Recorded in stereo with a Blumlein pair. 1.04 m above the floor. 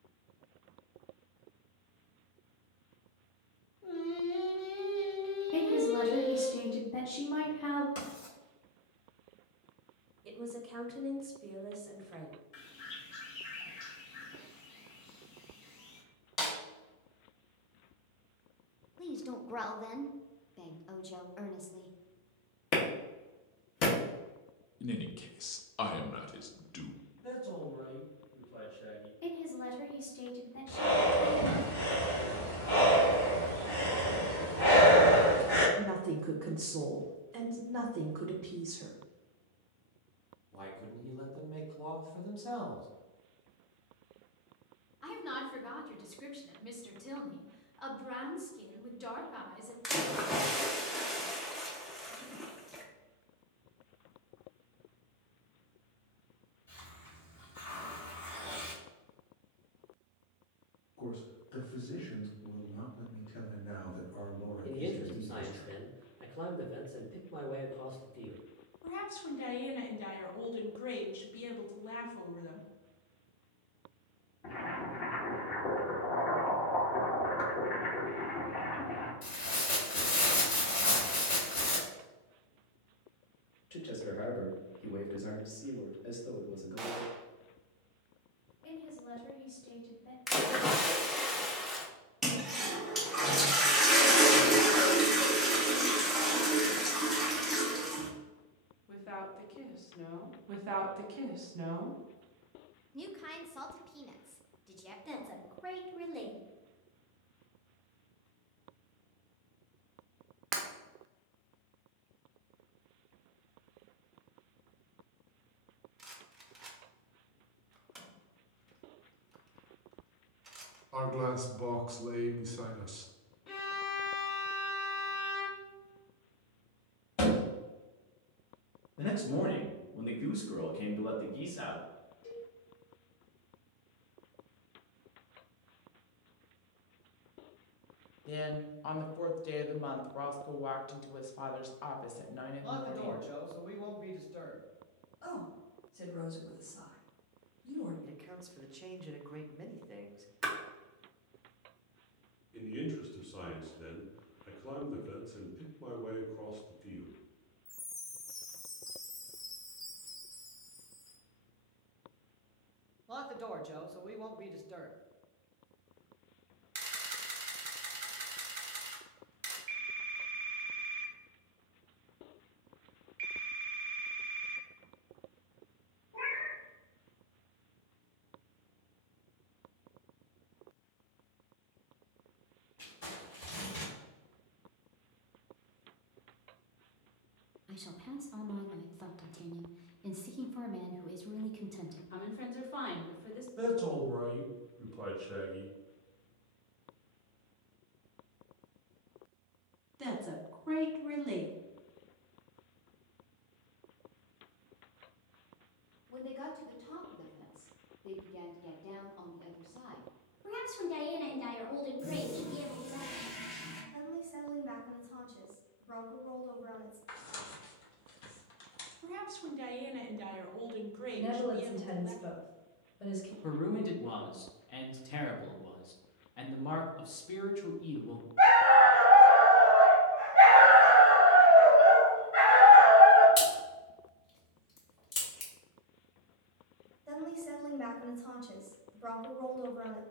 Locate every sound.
3.8 s singing: 30° left, 0.6 m
5.5 s a woman speaking: 50° left, 0.9 m
8.0 s writing: 60° left, 1.4 m
10.2 s a woman speaking: 25° right, 0.8 m
12.5 s a bird: 40° left, 0.7 m
16.4 s a snare drum: 25° left, 1.1 m
19.0 s a woman speaking: 15° left, 0.6 m
22.7 s a clap: 40° left, 0.8 m
24.8 s a man speaking: 35° left, 0.5 m
27.2 s a man speaking: 55° left, 1.5 m
29.2 s a woman speaking: 60° left, 1.2 m
30.7 s breathing: 60° left, 1.7 m
35.8 s a woman speaking: 40° right, 0.5 m
40.5 s a man speaking: 35° left, 1.3 m
45.0 s a woman speaking: 20° left, 1.0 m
49.8 s a splash: 5° left, 0.8 m
56.7 s a hiss: 70° left, 1.8 m
61.0 s a man speaking: 55° left, 1.0 m
64.6 s a man speaking: 70° left, 1.6 m
68.8 s a woman speaking: 55° left, 0.8 m
74.4 s boiling: 45° left, 1.0 m
79.2 s tearing paper: 55° left, 1.3 m
83.7 s a man speaking: 55° left, 1.3 m
86.8 s a gunshot: 30° right, 0.5 m
88.6 s a woman speaking: 55° left, 1.4 m
90.3 s a splash: 10° left, 0.7 m
92.2 s a toilet flushing: 5° right, 0.8 m
98.9 s a woman speaking: 35° left, 0.8 m
100.5 s a woman speaking: 45° right, 0.8 m
102.9 s a woman speaking: 5° left, 0.6 m
105.0 s a woman speaking: 5° left, 1.0 m
110.5 s breaking glass: 25° right, 0.6 m
116.0 s a rattle: 15° right, 0.8 m
120.9 s a man speaking: 25° right, 1.1 m
123.5 s a violin: 25° left, 0.9 m
127.2 s a thud: 45° left, 1.3 m
129.0 s a man speaking: 50° left, 0.6 m
132.2 s a cowbell: 65° left, 1.3 m
138.3 s a woman speaking: 45° left, 0.5 m
142.6 s a man speaking: 50° left, 1.3 m
145.2 s a woman speaking: 50° left, 1.4 m
148.0 s a man speaking: 15° right, 0.7 m
150.4 s a splash: 15° right, 0.8 m
152.5 s a man speaking: 5° left, 1.0 m
157.7 s a chime: 15° left, 1.0 m
163.1 s a man speaking: 15° right, 0.6 m
166.8 s a camera shutter: 55° right, 0.7 m
169.7 s a phone ringing: 40° right, 0.8 m
176.1 s a cat meowing: 70° left, 1.1 m
182.8 s crumpling: 65° left, 1.6 m
187.7 s a woman speaking: 5° right, 0.6 m
192.1 s a woman speaking: 60° left, 1.2 m
193.6 s a man speaking: 10° right, 1.1 m
200.0 s a woman speaking: 30° right, 1.0 m
206.1 s a woman speaking: 60° left, 0.5 m
210.4 s a woman speaking: 55° left, 1.0 m
212.0 s a toilet flushing: 15° left, 0.9 m
213.9 s a woman speaking: 60° left, 1.8 m
217.1 s tearing paper: 55° left, 0.7 m
219.0 s a woman speaking: 45° right, 0.6 m
221.1 s a woman speaking: 25° left, 1.1 m
223.4 s a man speaking: 45° left, 0.8 m
228.4 s a dog barking: 65° left, 1.4 m
233.4 s a crack: 35° left, 1.2 m
237.1 s a woman speaking: 5° right, 1.1 m